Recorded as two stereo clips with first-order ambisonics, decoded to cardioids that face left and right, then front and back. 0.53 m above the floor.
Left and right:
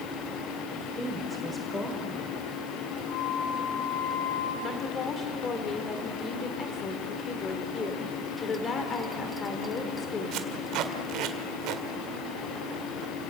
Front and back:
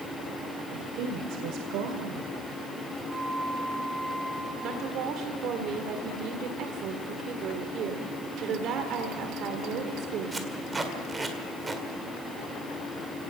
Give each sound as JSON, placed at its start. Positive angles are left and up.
{"t": 0.7, "sound": "a woman speaking", "azimuth_deg": 175, "distance_m": 1.7}
{"t": 3.1, "sound": "a flute", "azimuth_deg": 105, "distance_m": 5.5}
{"t": 4.6, "sound": "a woman speaking", "azimuth_deg": 150, "distance_m": 1.6}
{"t": 10.3, "sound": "tape being pulled", "azimuth_deg": -105, "distance_m": 1.9}